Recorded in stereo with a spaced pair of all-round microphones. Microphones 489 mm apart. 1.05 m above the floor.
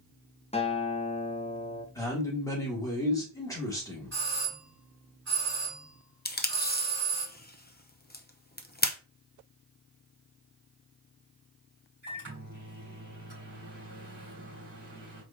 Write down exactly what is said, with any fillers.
and in many ways interesting.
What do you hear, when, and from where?
0.5 s a guitar: 15° left (ahead or behind), 0.6 m
1.9 s a man speaking: 5° left (ahead or behind), 2 m
4.1 s a doorbell: 35° right (ahead or behind), 4 m
6.2 s tape being pulled: 20° left (ahead or behind), 0.7 m
12.0 s a microwave: 30° right (ahead or behind), 3.5 m